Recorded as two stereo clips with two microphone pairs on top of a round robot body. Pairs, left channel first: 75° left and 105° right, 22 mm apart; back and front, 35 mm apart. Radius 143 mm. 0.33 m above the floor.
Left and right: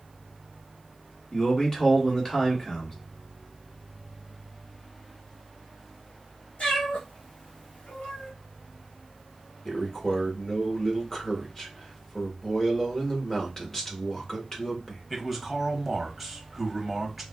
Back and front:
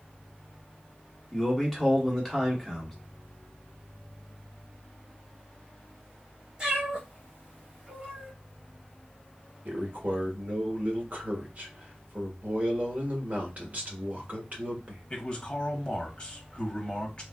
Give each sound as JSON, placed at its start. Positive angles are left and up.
{"t": 1.3, "sound": "a man speaking", "azimuth_deg": 105, "distance_m": 1.7}
{"t": 6.6, "sound": "a cat meowing", "azimuth_deg": 65, "distance_m": 1.8}
{"t": 9.7, "sound": "a man speaking", "azimuth_deg": 25, "distance_m": 1.5}
{"t": 15.1, "sound": "a man speaking", "azimuth_deg": 145, "distance_m": 1.6}